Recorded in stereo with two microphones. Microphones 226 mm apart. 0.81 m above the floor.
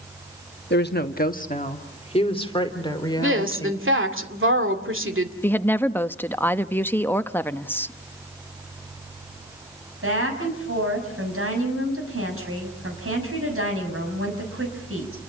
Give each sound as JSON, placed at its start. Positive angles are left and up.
{"t": 0.7, "sound": "a woman speaking", "side_deg": 50, "distance_m": 1.4}
{"t": 3.2, "sound": "a woman speaking", "side_deg": -60, "distance_m": 2.5}
{"t": 5.4, "sound": "a woman speaking", "side_deg": 10, "distance_m": 0.8}
{"t": 10.0, "sound": "a woman speaking", "side_deg": -70, "distance_m": 6.0}